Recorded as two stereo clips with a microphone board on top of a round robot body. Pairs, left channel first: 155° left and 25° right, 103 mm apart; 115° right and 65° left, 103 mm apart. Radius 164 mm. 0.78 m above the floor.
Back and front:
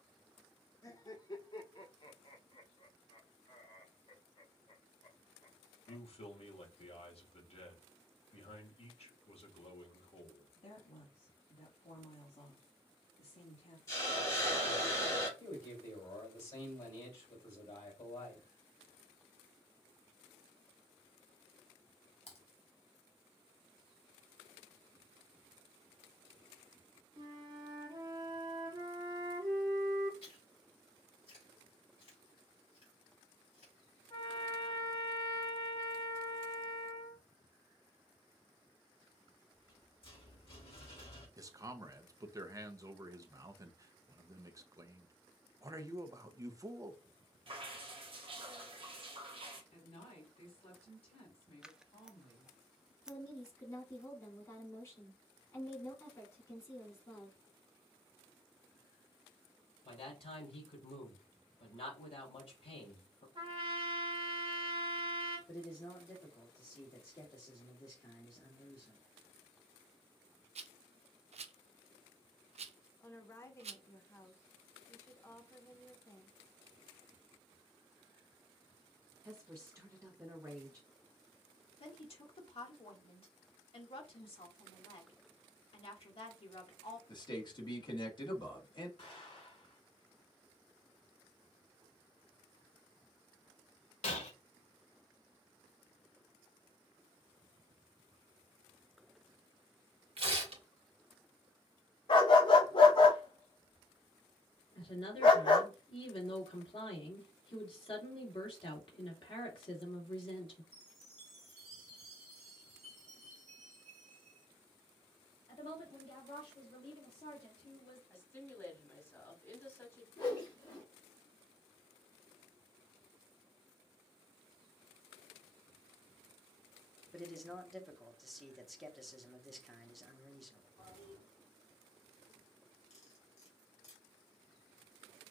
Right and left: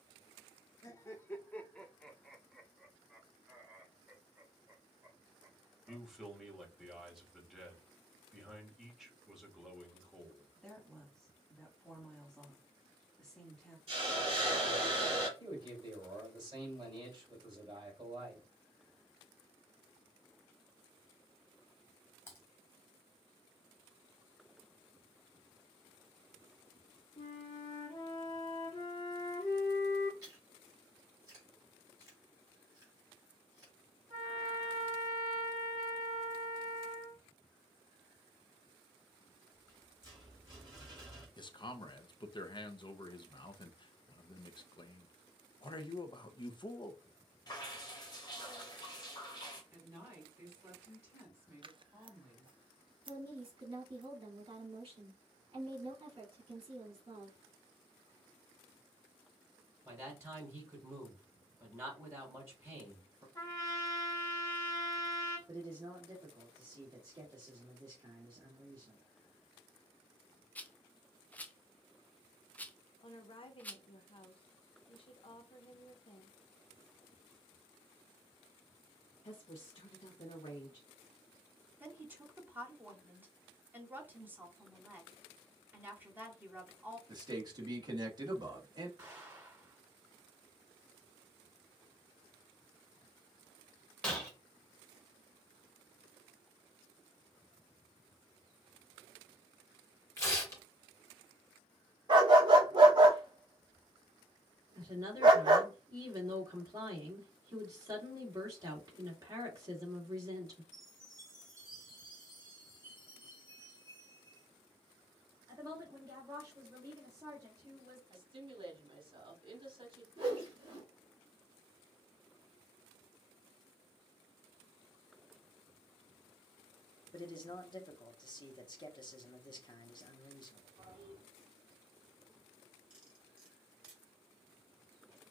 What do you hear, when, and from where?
0.8 s laughter: 155° right, 1.3 m; by 6.0 s 130° left, 3.5 m
5.9 s a man speaking: 155° left, 1.7 m
10.6 s a woman speaking: 160° left, 1.9 m
13.9 s a hiss: 100° left, 3 m
15.4 s a man speaking: 115° left, 3.5 m
22.3 s typing on a keyboard: straight behind, 0.8 m
27.2 s a flute: 75° right, 0.6 m
30.2 s chewing: 125° left, 3.5 m
34.1 s a trumpet: 105° left, 2.5 m
39.5 s a rattle: 115° left, 3.5 m
41.4 s a man speaking: 75° right, 0.8 m
47.5 s dripping: 60° right, 1.4 m
49.7 s a woman speaking: 130° left, 3.5 m
51.6 s scissors: 60° left, 0.5 m
53.1 s a woman speaking: 100° left, 2.5 m
59.9 s a man speaking: 130° left, 3.5 m
63.4 s a trumpet: 55° right, 1.8 m
65.5 s a man speaking: 110° left, 1.6 m
70.5 s a rattle: 35° right, 0.5 m
73.0 s a woman speaking: 140° right, 1.1 m
79.2 s a woman speaking: 85° right, 1.3 m
81.8 s a woman speaking: 140° left, 2 m
87.1 s a man speaking: 115° left, 1.6 m
89.0 s an explosion: 130° left, 3.5 m
94.0 s breaking glass: 170° left, 0.9 m
100.2 s tearing paper: 50° right, 1.6 m
102.1 s a dog barking: 115° left, 0.5 m
104.8 s a woman speaking: 120° left, 2.5 m
110.7 s a chime: 45° right, 0.5 m
115.5 s a woman speaking: 125° left, 2.5 m
118.1 s a woman speaking: 95° left, 2.0 m
120.2 s a whoosh: 110° left, 2.5 m
127.1 s a man speaking: 110° right, 1.3 m
130.8 s a toilet flushing: 125° left, 3 m
132.9 s cutlery clinking: 145° left, 2 m